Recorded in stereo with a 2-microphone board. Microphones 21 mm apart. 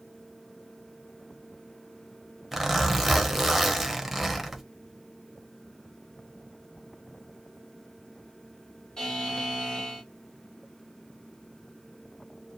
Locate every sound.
2.5 s a zipper: 5° right (ahead or behind), 0.7 m
9.0 s a buzzer: 35° left (ahead or behind), 1.2 m